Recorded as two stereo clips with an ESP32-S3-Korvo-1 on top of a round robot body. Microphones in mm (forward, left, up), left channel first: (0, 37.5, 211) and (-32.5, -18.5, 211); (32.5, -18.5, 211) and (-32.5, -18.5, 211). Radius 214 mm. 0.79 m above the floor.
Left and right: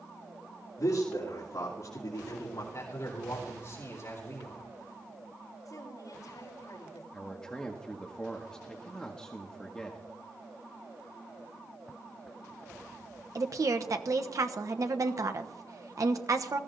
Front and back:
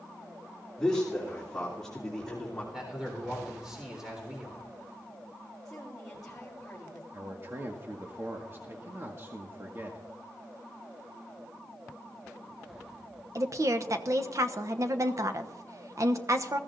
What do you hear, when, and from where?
0.8 s a man speaking: 80° left, 3 m
2.7 s a man speaking: 100° left, 4 m
5.7 s a woman speaking: 85° left, 4 m
7.1 s a man speaking: 135° left, 1.6 m
13.3 s a woman speaking: 150° right, 1.2 m